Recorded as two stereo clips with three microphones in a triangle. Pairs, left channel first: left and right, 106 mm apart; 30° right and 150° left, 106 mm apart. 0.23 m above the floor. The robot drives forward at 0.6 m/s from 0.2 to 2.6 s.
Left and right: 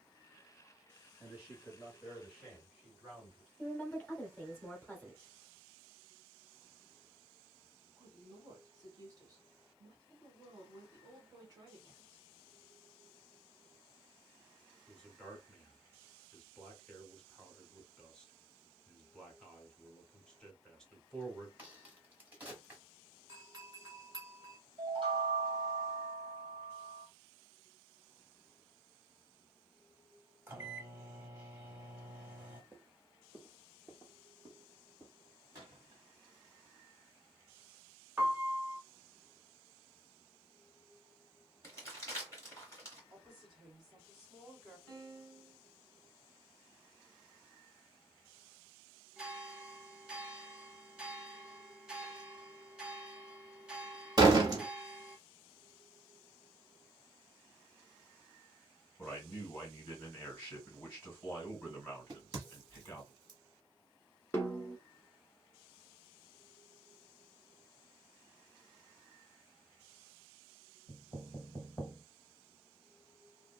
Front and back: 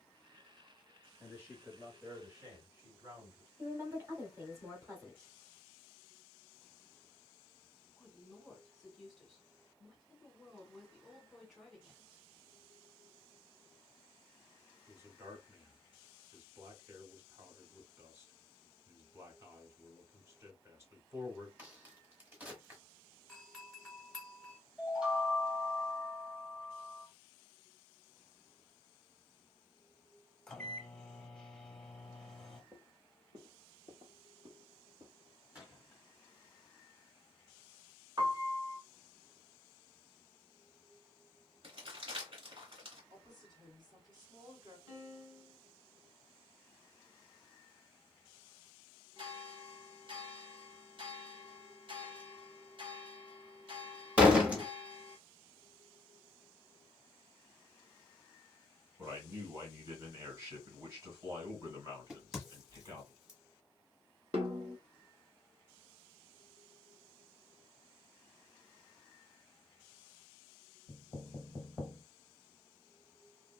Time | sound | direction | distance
1.2 | a man speaking | 160° right | 1.7 m
3.6 | a woman speaking | 145° left | 1.0 m
8.0 | a woman speaking | 125° right | 1.9 m
14.9 | a man speaking | 165° left | 1.0 m
21.6 | a crack | 155° right | 1.2 m
23.3 | a doorbell | 125° right | 1.9 m
24.8 | a chime | 130° right | 1.5 m
30.5 | a microwave | 100° right | 0.7 m
32.7 | footsteps | 155° right | 1.2 m
35.5 | a gunshot | 135° right | 1.7 m
38.2 | a piano | 165° right | 0.8 m
41.6 | crumpling | 150° left | 2 m
43.1 | a woman speaking | 175° right | 2.5 m
44.9 | a piano | 145° left | 1.7 m
49.2 | a bell | 170° right | 0.9 m
54.2 | a door slam | 135° right | 1.1 m
59.0 | a man speaking | 145° left | 1.7 m
62.1 | a crack | 125° right | 1.2 m
64.3 | a snare drum | 155° left | 0.9 m
70.9 | knocking | 65° left | 0.8 m